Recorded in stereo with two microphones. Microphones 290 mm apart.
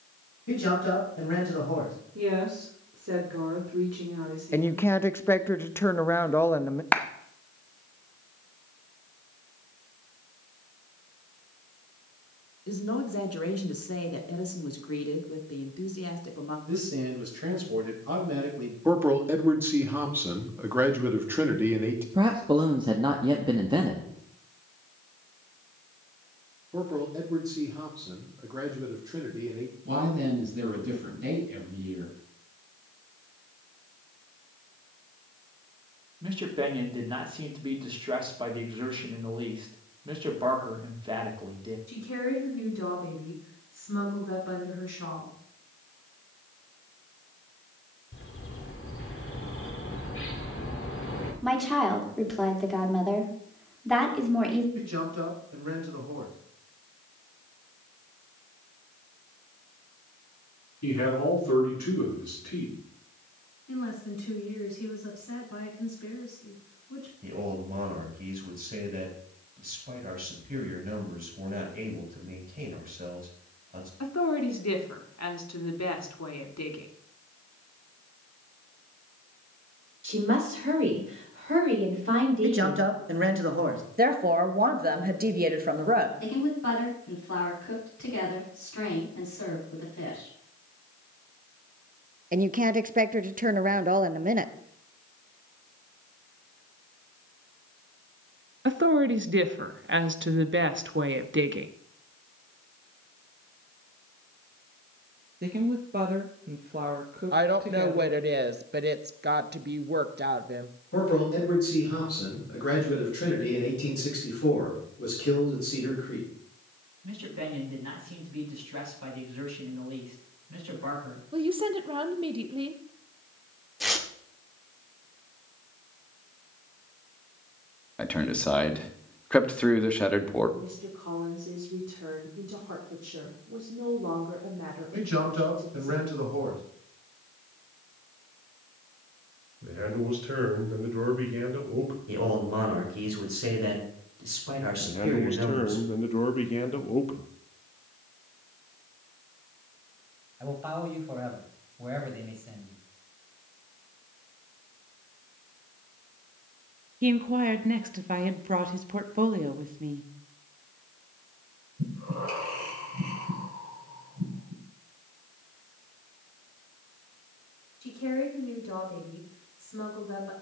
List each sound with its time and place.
0.5 s a man speaking: 80° left, 5 m
2.1 s a woman speaking: 60° right (ahead or behind), 2 m
4.5 s a woman speaking: 10° left (ahead or behind), 0.6 m
6.9 s a clap: 5° left (ahead or behind), 0.8 m
12.7 s a woman speaking: 60° left (ahead or behind), 2.0 m
16.7 s a man speaking: 65° right (ahead or behind), 4.5 m
18.9 s a man speaking: 10° right (ahead or behind), 1.9 m
22.1 s a man speaking: 15° right (ahead or behind), 1.0 m
26.7 s a man speaking: 15° right (ahead or behind), 1.8 m
29.9 s a woman speaking: 45° right (ahead or behind), 5.5 m
36.2 s a man speaking: 20° right (ahead or behind), 2 m
41.9 s a woman speaking: 65° left (ahead or behind), 7 m
48.1 s a bird: 50° left (ahead or behind), 2.5 m
51.4 s a woman speaking: centre (ahead or behind), 3 m
54.8 s a man speaking: 75° right (ahead or behind), 5 m
60.8 s a man speaking: 85° left, 8 m
63.7 s a woman speaking: 80° left, 7.5 m
67.2 s a man speaking: 35° right (ahead or behind), 4 m
74.0 s a woman speaking: 70° left (ahead or behind), 1.8 m
80.0 s a woman speaking: 50° right (ahead or behind), 4 m
82.4 s a man speaking: 45° right (ahead or behind), 1.8 m
84.0 s a woman speaking: 35° right (ahead or behind), 1.3 m
86.2 s a woman speaking: 80° left, 7.5 m
92.3 s a woman speaking: 30° right (ahead or behind), 0.5 m
98.7 s a woman speaking: 45° right (ahead or behind), 0.8 m
105.4 s a woman speaking: 35° right (ahead or behind), 0.9 m
107.3 s a woman speaking: 40° right (ahead or behind), 0.7 m
110.9 s a man speaking: 55° left (ahead or behind), 4.5 m
117.0 s a man speaking: 80° right, 6 m
121.3 s a woman speaking: 20° right (ahead or behind), 0.9 m
123.8 s tearing paper: centre (ahead or behind), 1.3 m
128.0 s a man speaking: 5° left (ahead or behind), 1.2 m
130.6 s a woman speaking: 65° right (ahead or behind), 2 m
134.9 s a man speaking: 80° right, 4.5 m
139.6 s a man speaking: 50° right (ahead or behind), 3.5 m
142.1 s a man speaking: 80° right, 4 m
144.8 s a man speaking: 25° left (ahead or behind), 1.0 m
150.4 s a man speaking: 10° right (ahead or behind), 3.5 m
157.0 s a woman speaking: 30° right (ahead or behind), 0.9 m
161.8 s breathing: 85° right, 4 m
167.8 s a woman speaking: 80° left, 4 m